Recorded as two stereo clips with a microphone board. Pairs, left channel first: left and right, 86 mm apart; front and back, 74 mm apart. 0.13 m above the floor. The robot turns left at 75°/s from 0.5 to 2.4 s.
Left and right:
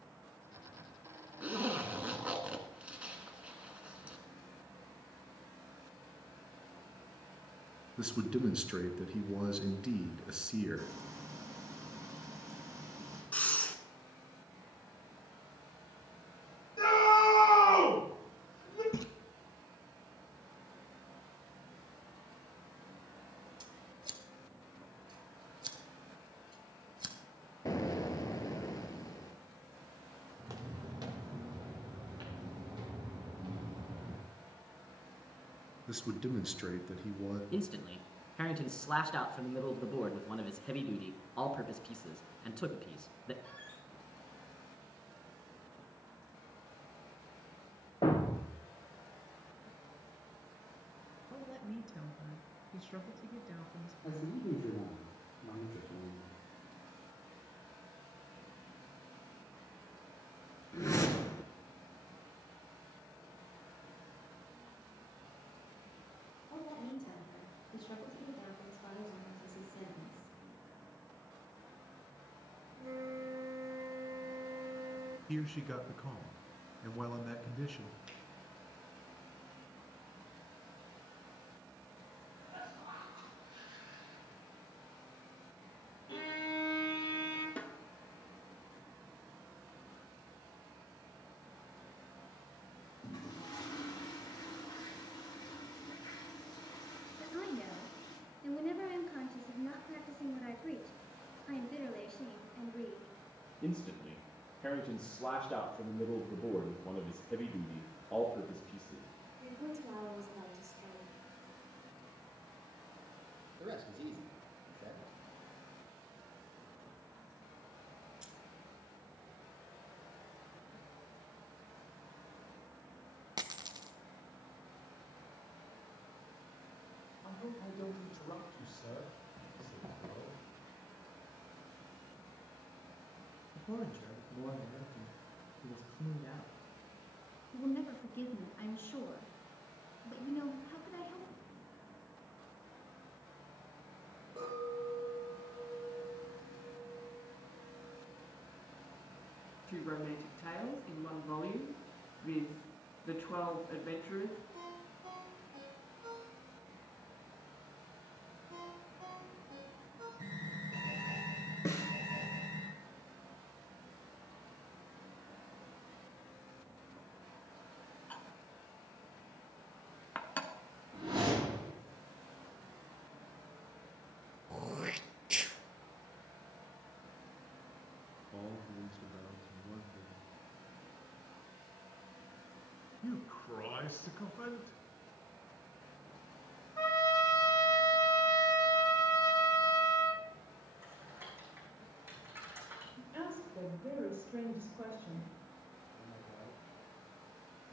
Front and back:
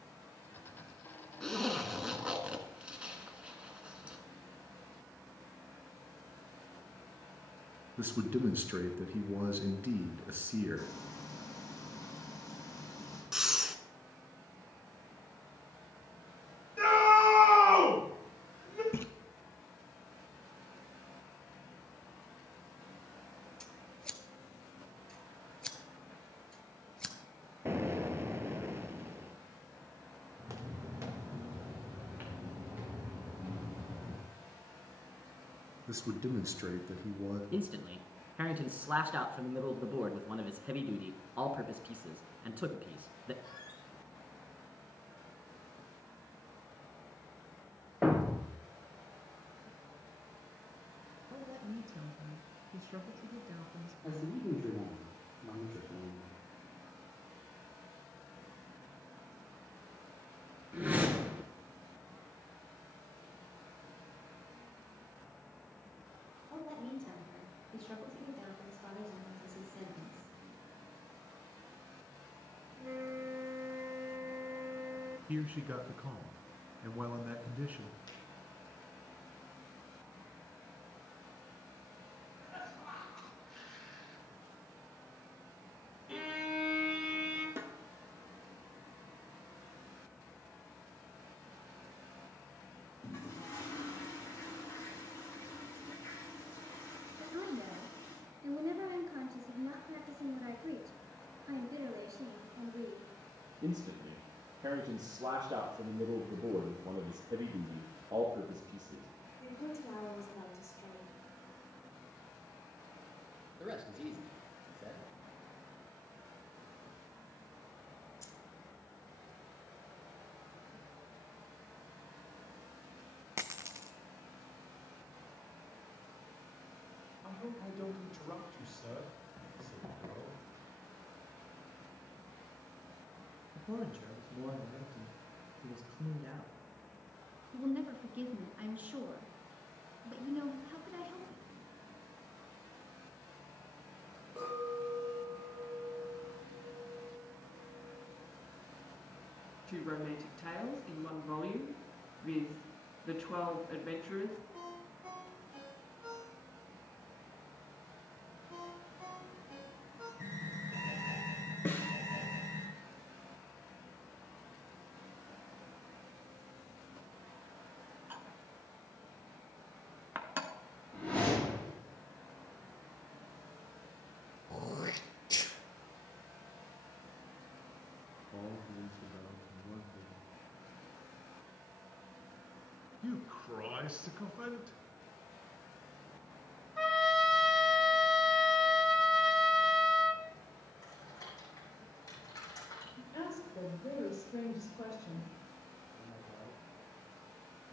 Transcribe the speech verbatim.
This would demonstrate that he was indeed a seer. No! This would demonstrate that he was... Instantly, Harrington slashed out from the middle of the board with one of his heavy-duty, all-purpose pieces, and took a piece. That... Oh, let me tell her. He struggled to get down from his... As the meeting drew on, my interest waned. He struggled to get down from his father's arms as he said this. Here she got the calm, and while in that condition, and whenever I am conscious of not practicing what I preach, I am bitterly ashamed and grieved. Instantly, Harrington slashed out from the middle of the board with one of his heavy-duty, all-purpose pieces. The appointed hour was about to strike. The rest is easy, he said. I hope I don't interrupt you, sir, said the girl. The portraiture was no longer empty. It was cleaned out. You will never forgive me, I'm sure. But you know, how could I help it? Two romantic tales in one volume with the twelve adventurers. All hands about in one thing. You cry, sycophant! He asked the very strangest question.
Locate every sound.
1.4 s a zipper: 60° right, 1.6 m; by 4.2 s 135° right, 1.6 m
8.0 s a man speaking: 160° right, 1.5 m
10.8 s frying: 40° right, 4 m
13.3 s breathing: 110° left, 1.1 m
16.8 s a scream: 75° left, 7 m
18.9 s a splash: 55° left, 1.0 m
23.6 s scissors: 80° right, 1.1 m
27.6 s an explosion: 130° left, 0.8 m
30.4 s footsteps: 135° right, 2 m; by 34.3 s 115° right, 8 m
35.9 s a man speaking: 175° right, 1.3 m
37.5 s a man speaking: 155° left, 1.3 m
43.4 s a squeak: 20° left, 1.9 m
48.0 s a thud: 100° left, 2.5 m
51.3 s a woman speaking: 175° right, 1.6 m
54.0 s a man speaking: 75° left, 3.5 m
60.7 s a whoosh: 125° left, 1.6 m
66.5 s a woman speaking: 75° left, 4.5 m
72.8 s a flute: 130° right, 0.7 m
75.3 s a man speaking: 175° left, 1.2 m
78.1 s a finger snap: 10° right, 3.5 m
82.4 s a cough: 85° right, 6.5 m
86.1 s a violin: 105° left, 2.5 m
87.6 s a snare drum: 150° left, 0.9 m
93.0 s a toilet flushing: 50° left, 9 m
97.2 s a woman speaking: 170° left, 2.5 m
103.6 s a man speaking: 175° left, 2.5 m
109.4 s a woman speaking: 45° right, 3.5 m
113.6 s a man speaking: 100° right, 3 m
118.2 s keys jangling: 10° right, 1.4 m
123.4 s a dropped coin: 125° right, 0.8 m
127.2 s a man speaking: 85° left, 4.5 m
129.4 s running footsteps: 120° right, 5.5 m; by 130.8 s 140° right, 4.5 m
133.6 s a man speaking: 125° left, 1.6 m
137.5 s a woman speaking: 130° left, 1.9 m
144.4 s a clink: 110° right, 9 m
149.7 s a woman speaking: 65° left, 1.7 m
154.5 s a ringtone: 110° right, 6.5 m
160.2 s an alarm: 125° right, 8 m
161.7 s a snare drum: 50° left, 1.3 m
168.1 s cutlery clinking: 145° left, 1.0 m
170.9 s a whoosh: 70° right, 8.5 m
174.5 s throat clearing: 10° right, 0.9 m
178.3 s a man speaking: 10° right, 1.4 m
183.0 s a man speaking: 125° left, 1.3 m
186.8 s a trumpet: 90° left, 1.7 m
190.8 s typing on a keyboard: 30° right, 4.5 m
193.0 s a woman speaking: 30° right, 4.5 m
195.9 s a man speaking: 45° left, 6.5 m